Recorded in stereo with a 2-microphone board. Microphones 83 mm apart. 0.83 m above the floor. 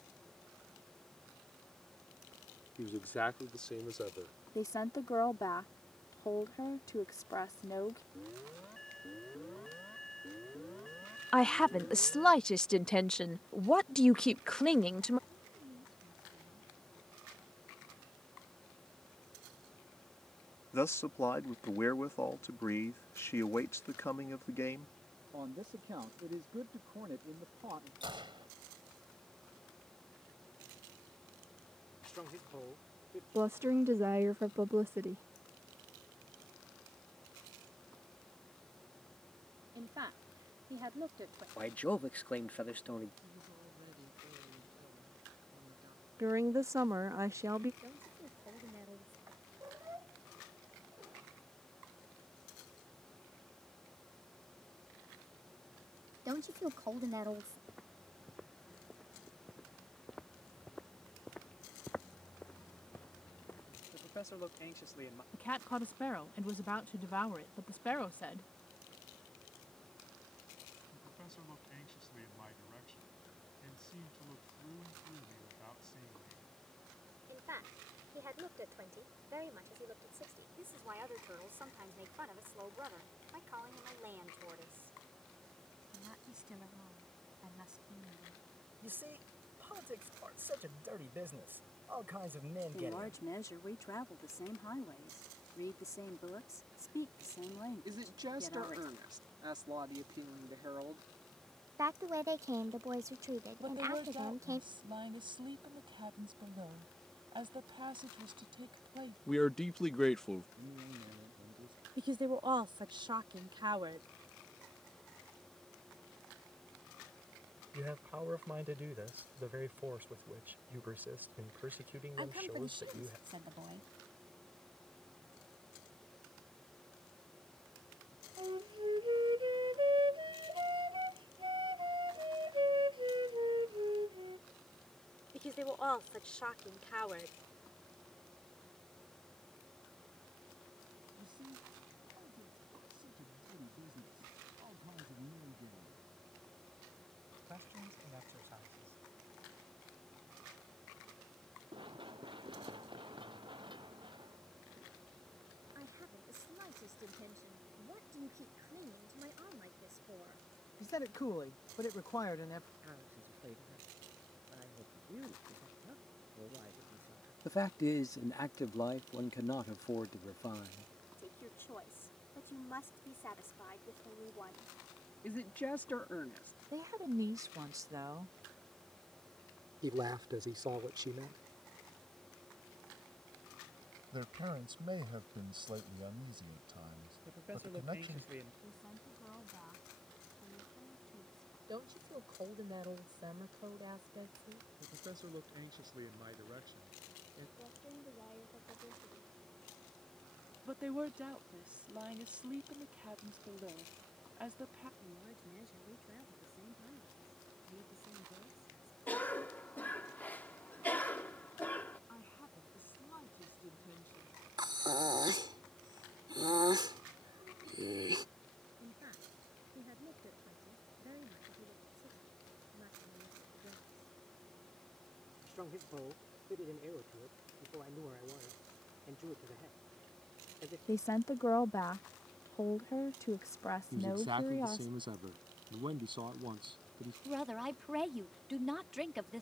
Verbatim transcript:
He was exactly the same as ever. They sent the girl back, told her to express no... I haven't the slightest intention. What do you keep clinging to my... Thus supplied with the wherewithal to breathe, she awaits the coming of the game. On this account, it is good to corn it in the pot. Strong hit pole. Blustering desire for publicity. In fact, he had looked at Twitter. By Jove, exclaimed Featherstone. During the summer, I shall be... Don't you feel cold in nettles? The professor looked anxiously in my... The cat caught a sparrow and was about to devour it, but the sparrow said... The professor looked anxiously in my direction and seemed to look through and through me without seeing me. In fact, he had looked at twenty very much as he looked at sixty. This is why other turtles sometimes make fun of a slow brother by calling him a land tortoise. Not be still at home. I must be moving. You see, politics are such a dirty business. All kinds of men get it. In large measure, we travel the same highways, read the same books, speak the same language. Is it jest or earnest? Asked Lottie, appealing to Harold. Back the way they came, the boys retreated, but and after them came... lying asleep in the cabins below, as the passage was to take place. We are deeply grateful. Because they were all such shocking cowards. You have power of mind to do this, the very force with which you persist in persecuting them shows that you have... said the boy. Because they were all such shocking cowards. You see, politics are such a dirty business. All kinds of men get it. Questions and exercises. I haven't the slightest intention. What do you keep clinging to my arm like this for? He said it coolly, but it required an effort. I hope you do. The fact is, in active life, one cannot afford to refine. Take your choice, but you must be satisfied with only one. Is it jest or earnest? They had a niece once, though. He laughed as he saw what she meant. Their parents may have been slightly uneasy at times. The professor but the looked anxiously in... They sent the girl back. Don't you feel cold in that old summer coat? Asked Betsy. The professor looked anxiously in my direction. Blustering desire for publicity. But they were doubtless lying asleep in the cabins below. As the pa- in large measure, we travel the same highways, read the same books. I haven't the slightest intention. In fact, he had looked at twenty very much as he looked at sixty, much in the use of the dress. Strung his bow, fitted an arrow to it before I knew where I was, and drew it to the head. As if they sent the girl back. Told her to express no curiosity. He was exactly the same as ever, and Wendy saw at once. But he... Brother, I pray you, do not drink of this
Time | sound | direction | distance
2.8 | a man speaking | 30° left (ahead or behind) | ?
4.5 | a woman speaking | 45° left (ahead or behind) | ?
8.2 | an alarm | 5° left (ahead or behind) | ?
11.3 | a woman speaking | 10° left (ahead or behind) | ?
15.3 | a woman speaking | 60° right (ahead or behind) | ?
20.7 | a man speaking | 30° left (ahead or behind) | ?
25.3 | a man speaking | 55° right (ahead or behind) | ?
28.0 | a gunshot | 80° right | ?
32.0 | a man speaking | 10° left (ahead or behind) | ?
33.3 | a woman speaking | 30° right (ahead or behind) | ?
39.8 | a woman speaking | 50° right (ahead or behind) | ?
41.6 | a man speaking | 15° left (ahead or behind) | ?
43.2 | a woman speaking | 60° right (ahead or behind) | ?
46.2 | a woman speaking | 35° right (ahead or behind) | ?
47.8 | a woman speaking | 25° right (ahead or behind) | ?
49.3 | a squeak | 35° right (ahead or behind) | ?
56.2 | a woman speaking | 45° right (ahead or behind) | ?
57.7 | footsteps | 5° right (ahead or behind) | ?
63.9 | a man speaking | 40° left (ahead or behind) | ?
65.3 | a woman speaking | 20° left (ahead or behind) | ?
70.9 | a man speaking | 5° left (ahead or behind) | ?
77.3 | a woman speaking | 35° right (ahead or behind) | ?
80.6 | a woman speaking | 25° right (ahead or behind) | ?
85.9 | a woman speaking | 10° right (ahead or behind) | ?
88.8 | a man speaking | 25° right (ahead or behind) | ?
92.7 | a woman speaking | 40° left (ahead or behind) | ?
97.8 | a woman speaking | 60° right (ahead or behind) | ?
101.8 | a woman speaking | 40° right (ahead or behind) | ?
103.6 | a woman speaking | 80° right | ?
109.3 | a man speaking | 5° left (ahead or behind) | ?
110.6 | a man speaking | 70° right (ahead or behind) | ?
112.0 | a woman speaking | 65° right (ahead or behind) | ?
117.7 | a man speaking | 20° right (ahead or behind) | ?
122.2 | a woman speaking | 85° right | ?
128.4 | a flute | 85° right | ?
135.3 | a woman speaking | 10° left (ahead or behind) | ?
141.2 | a man speaking | 70° right (ahead or behind) | ?
147.4 | a man speaking | 30° right (ahead or behind) | ?
151.7 | running footsteps | 80° right | ?
155.8 | a woman speaking | 40° right (ahead or behind) | ?
160.8 | a man speaking | 40° left (ahead or behind) | ?
162.8 | a woman speaking | 25° right (ahead or behind) | ?
167.4 | a man speaking | 45° left (ahead or behind) | ?
171.2 | a woman speaking | 30° left (ahead or behind) | ?
175.2 | a woman speaking | 20° left (ahead or behind) | ?
176.7 | a woman speaking | 45° right (ahead or behind) | ?
179.8 | a man speaking | 55° right (ahead or behind) | ?
184.1 | a man speaking | 80° right | ?
187.2 | a man speaking | 25° right (ahead or behind) | ?
188.6 | a woman speaking | 5° left (ahead or behind) | ?
191.7 | a woman speaking | 65° right (ahead or behind) | ?
194.8 | a man speaking | 55° right (ahead or behind) | ?
197.6 | a woman speaking | 5° left (ahead or behind) | ?
200.7 | a woman speaking | 15° right (ahead or behind) | ?
205.0 | a woman speaking | 5° right (ahead or behind) | ?
209.1 | a cough | 20° left (ahead or behind) | ?
212.1 | a woman speaking | 25° left (ahead or behind) | ?
214.6 | breathing | 65° right (ahead or behind) | ?
218.8 | a woman speaking | 45° right (ahead or behind) | ?
225.4 | a man speaking | 5° right (ahead or behind) | ?
230.9 | a woman speaking | 35° left (ahead or behind) | ?
233.9 | a man speaking | 80° right | ?
237.2 | a woman speaking | 5° right (ahead or behind) | ?